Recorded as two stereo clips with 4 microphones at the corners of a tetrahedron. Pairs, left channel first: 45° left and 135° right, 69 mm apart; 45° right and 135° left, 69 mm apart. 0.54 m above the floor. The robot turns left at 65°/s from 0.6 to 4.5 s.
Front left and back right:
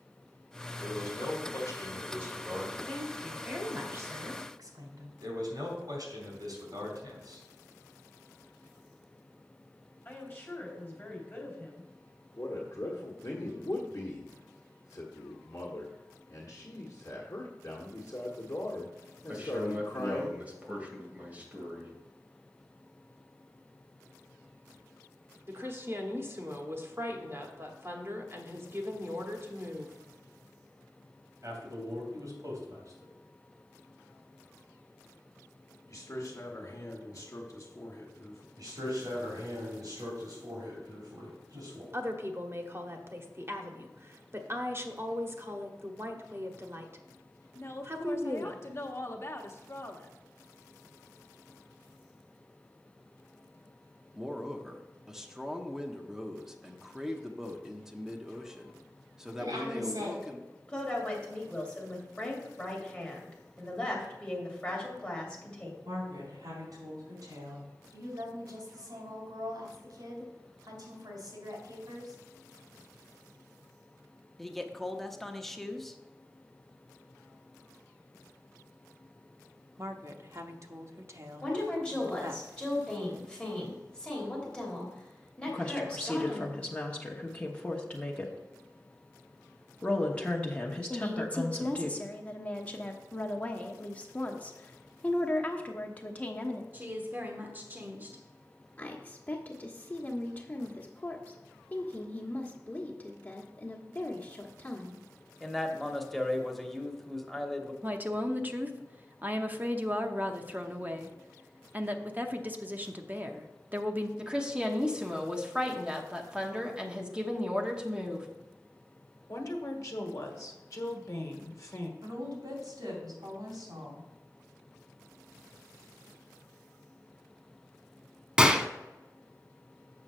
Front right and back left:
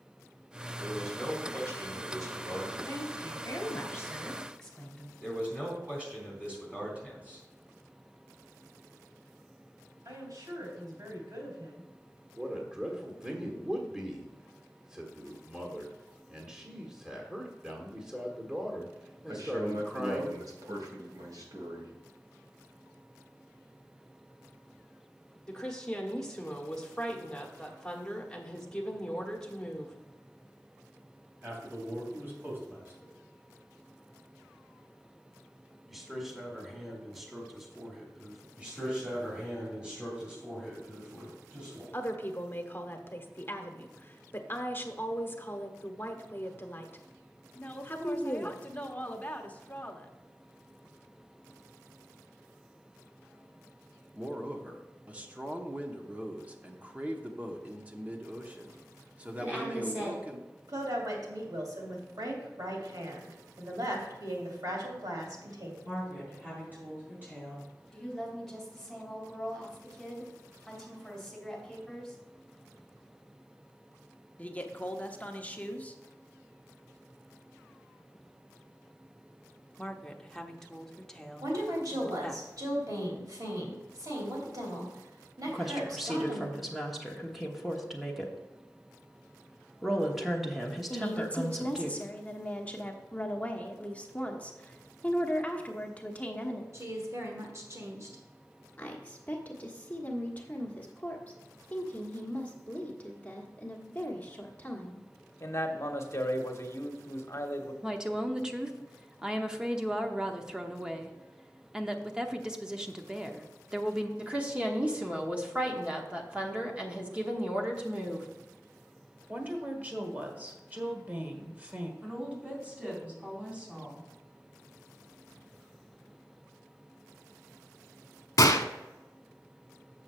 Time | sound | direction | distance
0.8 | a man speaking | 65° left | 3 m
2.9 | a woman speaking | 25° right | 2.5 m
5.2 | a man speaking | 155° right | 3.5 m
10.1 | a woman speaking | 110° left | 3.5 m
12.4 | a man speaking | 70° left | 1.4 m
19.3 | a man speaking | 155° left | 2.5 m
25.5 | a woman speaking | 120° right | 1.4 m
31.4 | a man speaking | 165° right | 3.5 m
35.9 | a man speaking | 55° left | 1.7 m
38.6 | a man speaking | 150° right | 2.5 m
41.9 | a woman speaking | 95° right | 1.0 m
47.5 | a woman speaking | 15° left | 1.0 m
54.1 | a man speaking | 150° left | 0.9 m
59.4 | a woman speaking | 160° right | 4 m
60.7 | a woman speaking | 120° left | 2.5 m
65.8 | a woman speaking | 160° right | 4 m
67.9 | a woman speaking | 135° right | 3 m
74.4 | a man speaking | 35° right | 0.7 m
79.8 | a woman speaking | 125° right | 0.9 m
81.4 | a woman speaking | 120° left | 3 m
85.5 | a woman speaking | 50° left | 1.1 m
90.9 | a woman speaking | straight ahead | 0.9 m
96.7 | a woman speaking | 165° left | 1.1 m
98.8 | a woman speaking | 5° left | 1.4 m
105.4 | a man speaking | 40° right | 1.1 m
107.8 | a woman speaking | 160° right | 0.7 m
114.2 | a woman speaking | 170° left | 1.1 m
119.3 | a woman speaking | 70° left | 1.5 m
122.0 | a woman speaking | 155° right | 3 m
128.4 | a gunshot | 60° right | 0.7 m